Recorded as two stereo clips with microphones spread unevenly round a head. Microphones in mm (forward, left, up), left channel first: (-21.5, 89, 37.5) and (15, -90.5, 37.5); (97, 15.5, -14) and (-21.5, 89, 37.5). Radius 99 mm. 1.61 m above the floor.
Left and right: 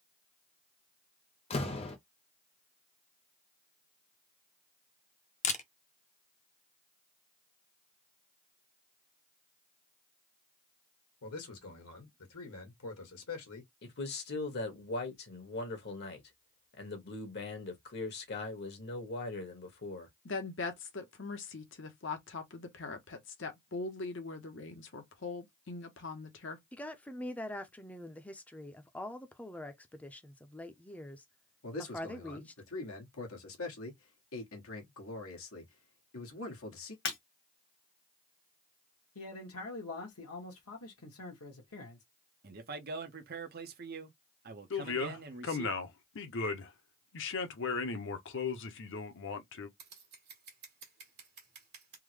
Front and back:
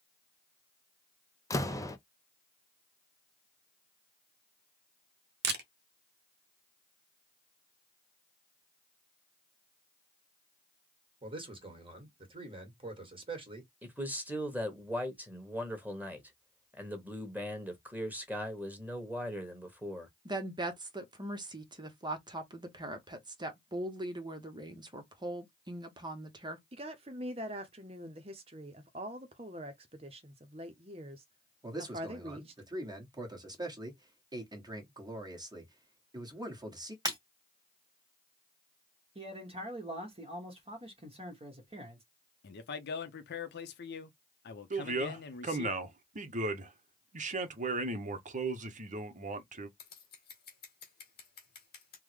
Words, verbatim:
While this was going on, the three men, Porthos especially, it was still that white and wonderful night, and the blue band of clear sky was no wider than before. Then Beth slipped from her seat to the flat top of the parapet, stepped boldly to where the reins were pulling upon the turf. She got from me that afternoon the history of all the polar expeditions of late years. While this was going on, the three men, Porthos especially, ate and drank gloriously. It was wonderful to see. He had entirely lost the almost foppish concern for his appearance. And if I go and prepare a place for you, I will come Sylvia, again and receive... come now. Be good. You shan't wear any more clothes if you don't want to.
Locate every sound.
1.5 s a door slam: 50° left, 0.6 m
5.4 s a camera shutter: 155° left, 0.6 m
11.2 s a man speaking: 105° left, 1.6 m
13.8 s a man speaking: 65° left, 1.4 m
20.2 s a woman speaking: 115° left, 0.9 m
26.7 s a woman speaking: 175° right, 0.5 m
31.6 s a man speaking: 90° left, 1.4 m
37.0 s breaking glass: 110° left, 2 m
39.1 s a man speaking: 105° left, 1.3 m
42.4 s a man speaking: 40° right, 0.7 m
44.7 s a man speaking: 125° left, 0.8 m
49.8 s scissors: 65° right, 1.6 m